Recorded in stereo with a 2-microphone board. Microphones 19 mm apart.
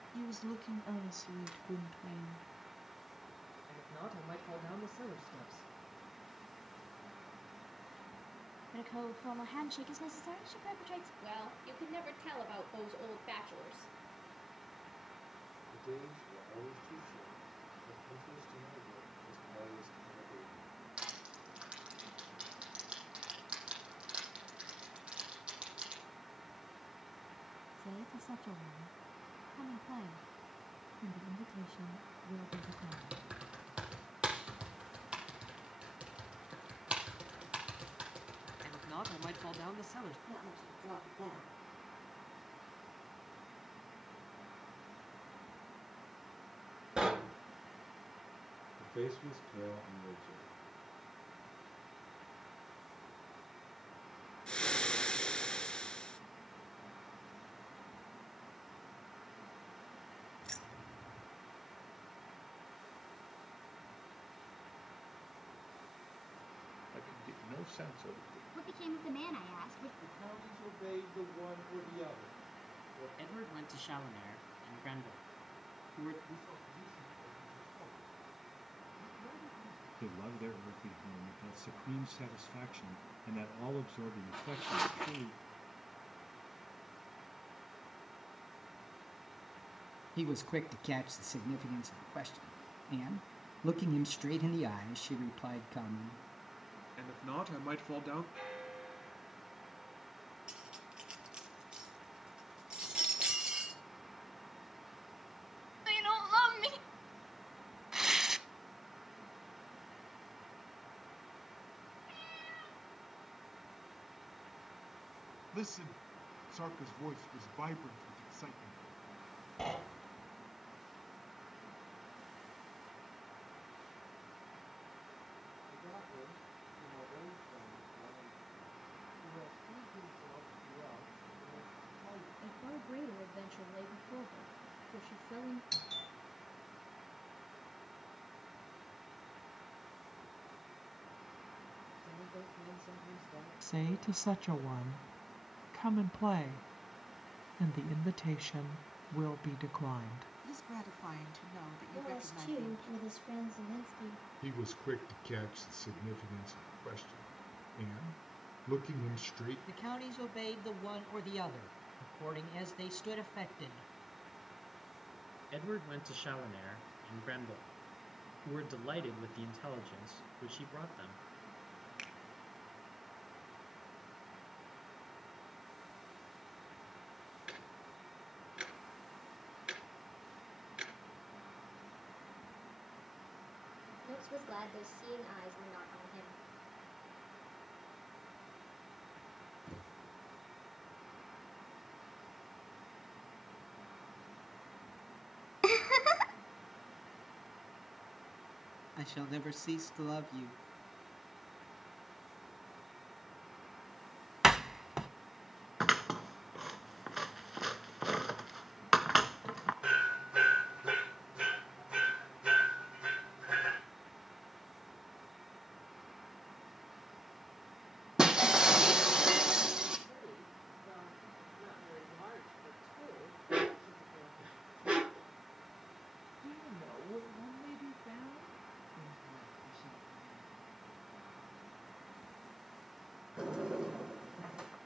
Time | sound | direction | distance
0.1 | a woman speaking | centre (ahead or behind) | 1.6 m
1.5 | a ringtone | 55° right (ahead or behind) | 6.5 m
3.7 | a man speaking | 45° right (ahead or behind) | 5.5 m
8.7 | a woman speaking | 10° right (ahead or behind) | 1.2 m
11.2 | a woman speaking | 65° right (ahead or behind) | 5 m
15.7 | a man speaking | 65° right (ahead or behind) | 10 m
21.0 | crushing | 75° right (ahead or behind) | 7 m
27.8 | a woman speaking | 35° right (ahead or behind) | 1.3 m
32.5 | typing on a keyboard | 75° right (ahead or behind) | 5 m
38.6 | a man speaking | 15° left (ahead or behind) | 1.1 m
40.3 | a woman speaking | 70° right (ahead or behind) | 7 m
47.0 | knocking | 50° right (ahead or behind) | 2.5 m
48.8 | a man speaking | 60° right (ahead or behind) | 6.5 m
54.5 | frying | 55° left (ahead or behind) | 0.7 m
60.4 | keys jangling | 30° left (ahead or behind) | 1.8 m
66.9 | a man speaking | 40° right (ahead or behind) | 3 m
68.5 | a woman speaking | 30° left (ahead or behind) | 1.8 m
70.0 | a man speaking | 75° right (ahead or behind) | 7.5 m
73.2 | a man speaking | 5° right (ahead or behind) | 1.5 m
76.3 | a man speaking | 80° right | 6.5 m
80.0 | a man speaking | 35° right (ahead or behind) | 1.7 m
84.3 | a zipper | 15° right (ahead or behind) | 3.5 m
90.2 | a man speaking | 5° right (ahead or behind) | 1.0 m
97.0 | a man speaking | 25° right (ahead or behind) | 2 m
98.3 | a bell | 50° right (ahead or behind) | 3.5 m
100.5 | cutlery clinking | 55° right (ahead or behind) | 2.5 m
105.9 | crying | 30° right (ahead or behind) | 1.0 m
107.9 | tearing paper | 25° right (ahead or behind) | 0.6 m
112.0 | a cat meowing | 25° right (ahead or behind) | 3 m
115.5 | a man speaking | 20° right (ahead or behind) | 1.5 m
119.6 | knocking | 10° left (ahead or behind) | 4 m
125.7 | a man speaking | 65° right (ahead or behind) | 8.5 m
132.4 | a woman speaking | 25° right (ahead or behind) | 2.5 m
135.7 | a doorbell | 10° left (ahead or behind) | 3.5 m
142.0 | a man speaking | 60° right (ahead or behind) | 4 m
143.6 | a woman speaking | 25° right (ahead or behind) | 1.1 m
150.4 | a woman speaking | centre (ahead or behind) | 1.4 m
151.9 | a woman speaking | 65° right (ahead or behind) | 5.5 m
154.4 | a man speaking | 20° left (ahead or behind) | 1.4 m
159.7 | a man speaking | 25° left (ahead or behind) | 1.3 m
165.5 | a man speaking | 45° right (ahead or behind) | 2 m
172.0 | a finger snap | 30° right (ahead or behind) | 1.3 m
177.5 | ticking | 65° right (ahead or behind) | 2.5 m
184.0 | a woman speaking | 75° right (ahead or behind) | 9 m
189.7 | a thud | 75° right (ahead or behind) | 5.5 m
195.6 | a giggle | 40° left (ahead or behind) | 0.7 m
199.0 | a man speaking | centre (ahead or behind) | 1.0 m
204.4 | a door slam | 20° right (ahead or behind) | 0.7 m
205.8 | scissors | 5° right (ahead or behind) | 0.6 m
209.8 | hammering | 75° right (ahead or behind) | 8.5 m
218.2 | breaking glass | 45° right (ahead or behind) | 2.5 m
220.1 | a woman speaking | 40° right (ahead or behind) | 5.5 m
223.5 | a dog barking | 70° right (ahead or behind) | 10 m
226.4 | a woman speaking | 35° right (ahead or behind) | 2.5 m
233.4 | a sliding door | 50° right (ahead or behind) | 1.7 m